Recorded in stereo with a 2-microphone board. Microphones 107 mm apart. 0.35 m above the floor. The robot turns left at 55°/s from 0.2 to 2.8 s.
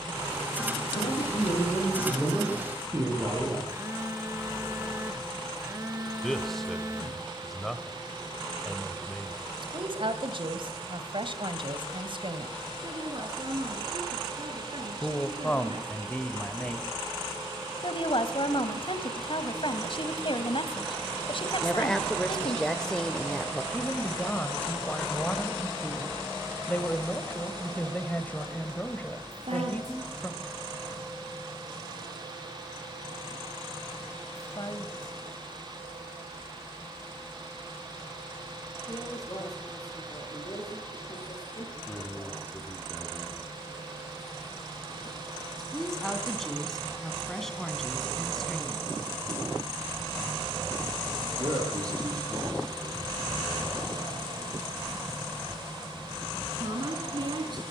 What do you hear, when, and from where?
0.9 s a man speaking: 80° left, 9.5 m; by 3.6 s 25° right, 9.5 m
3.7 s a phone buzzing: 25° right (ahead or behind), 1.8 m
6.2 s a man speaking: 5° left (ahead or behind), 1.5 m
9.6 s a woman speaking: 55° right (ahead or behind), 2 m
12.8 s a woman speaking: 50° right (ahead or behind), 5 m
15.0 s a man speaking: 15° left (ahead or behind), 1.7 m
17.8 s a woman speaking: 55° left (ahead or behind), 1.8 m
21.6 s a woman speaking: 5° left (ahead or behind), 1.0 m
23.7 s a woman speaking: 15° left (ahead or behind), 1.6 m
29.3 s a woman speaking: 80° right, 6.5 m
34.4 s a woman speaking: 40° left (ahead or behind), 1.6 m
38.9 s a woman speaking: 35° left (ahead or behind), 7.5 m
41.9 s a man speaking: 20° left (ahead or behind), 4.5 m
45.6 s a woman speaking: 5° left (ahead or behind), 2.5 m
51.4 s a man speaking: 40° right (ahead or behind), 10 m
56.6 s a woman speaking: 45° right (ahead or behind), 3.5 m